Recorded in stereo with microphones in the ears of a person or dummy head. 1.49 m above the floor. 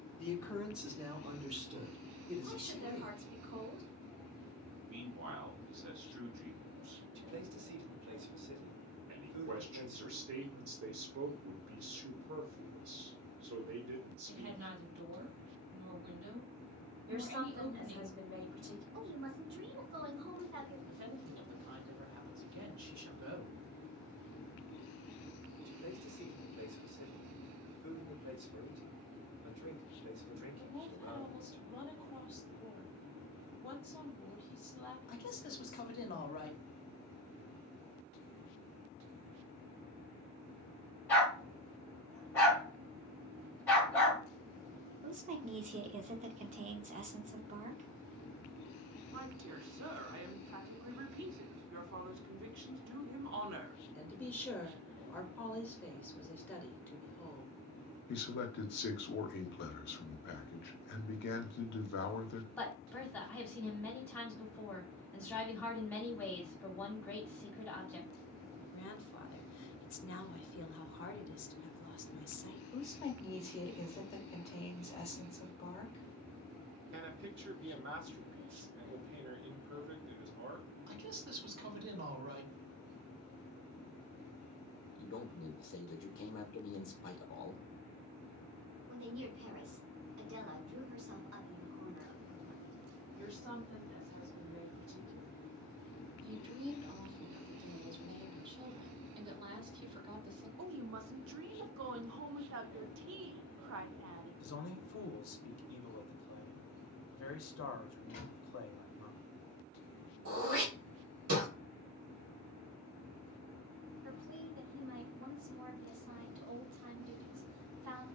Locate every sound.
0.2 s a man speaking: 30° left (ahead or behind), 0.5 m; by 3.1 s 50° right (ahead or behind), 1.8 m
2.4 s a woman speaking: 60° right (ahead or behind), 1.7 m
4.9 s a man speaking: 70° right (ahead or behind), 0.8 m
7.2 s a man speaking: 65° right (ahead or behind), 1.1 m
9.1 s a man speaking: 70° right (ahead or behind), 0.7 m
14.3 s a woman speaking: 45° right (ahead or behind), 2.0 m
17.1 s a woman speaking: 60° right (ahead or behind), 1.6 m
18.9 s a woman speaking: 60° right (ahead or behind), 0.8 m
20.9 s a woman speaking: 65° right (ahead or behind), 1.4 m
25.6 s a man speaking: 90° right, 1.5 m
30.6 s a woman speaking: 10° left (ahead or behind), 1.0 m
35.1 s a man speaking: 45° left (ahead or behind), 0.8 m
41.1 s a dog barking: 5° left (ahead or behind), 1.2 m
45.0 s a woman speaking: 35° right (ahead or behind), 0.6 m
49.1 s a woman speaking: 65° right (ahead or behind), 0.7 m
54.0 s a woman speaking: 10° left (ahead or behind), 0.7 m
58.1 s a man speaking: 60° left (ahead or behind), 0.6 m
62.6 s a woman speaking: 5° left (ahead or behind), 1.1 m
68.7 s a woman speaking: 65° left (ahead or behind), 0.5 m
72.7 s a woman speaking: 30° left (ahead or behind), 0.9 m
76.9 s a man speaking: 60° right (ahead or behind), 0.7 m
80.9 s a man speaking: 55° right (ahead or behind), 1.0 m
85.0 s a man speaking: 60° left (ahead or behind), 0.5 m
88.9 s a woman speaking: 80° right, 1.4 m
93.2 s a woman speaking: 55° right (ahead or behind), 1.1 m
96.2 s a woman speaking: 25° right (ahead or behind), 0.9 m
100.6 s a woman speaking: 75° right (ahead or behind), 0.5 m
104.4 s a man speaking: 85° left, 0.5 m
108.1 s a microwave: 35° left (ahead or behind), 0.9 m
110.2 s throat clearing: 80° right, 1.9 m
114.0 s a woman speaking: 70° right (ahead or behind), 1.2 m